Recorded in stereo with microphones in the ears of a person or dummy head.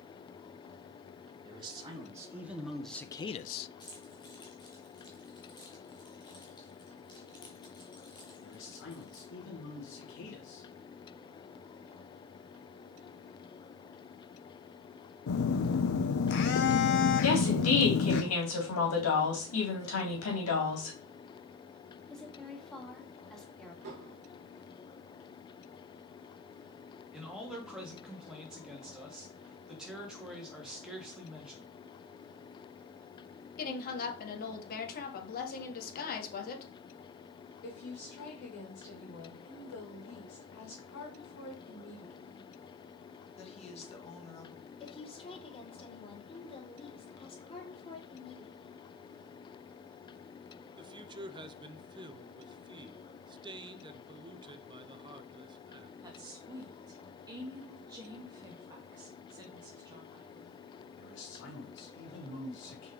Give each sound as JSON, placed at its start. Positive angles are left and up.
{"t": 1.4, "sound": "a man speaking", "side_deg": -20, "distance_m": 1.8}
{"t": 3.8, "sound": "keys jangling", "side_deg": 25, "distance_m": 0.9}
{"t": 8.4, "sound": "a man speaking", "side_deg": 70, "distance_m": 2.5}
{"t": 15.3, "sound": "a phone buzzing", "side_deg": 65, "distance_m": 0.8}
{"t": 17.2, "sound": "a woman speaking", "side_deg": 90, "distance_m": 3.0}
{"t": 22.1, "sound": "a woman speaking", "side_deg": 5, "distance_m": 2.0}
{"t": 23.8, "sound": "dishes clattering", "side_deg": -45, "distance_m": 2.0}
{"t": 27.1, "sound": "a man speaking", "side_deg": 0, "distance_m": 1.9}
{"t": 33.6, "sound": "a woman speaking", "side_deg": 50, "distance_m": 1.9}
{"t": 37.6, "sound": "a woman speaking", "side_deg": 65, "distance_m": 2.0}
{"t": 43.4, "sound": "a woman speaking", "side_deg": 35, "distance_m": 2.5}
{"t": 44.8, "sound": "a woman speaking", "side_deg": 30, "distance_m": 3.0}
{"t": 50.8, "sound": "a man speaking", "side_deg": -25, "distance_m": 0.7}
{"t": 56.0, "sound": "a woman speaking", "side_deg": -20, "distance_m": 1.9}
{"t": 61.0, "sound": "a man speaking", "side_deg": 65, "distance_m": 3.0}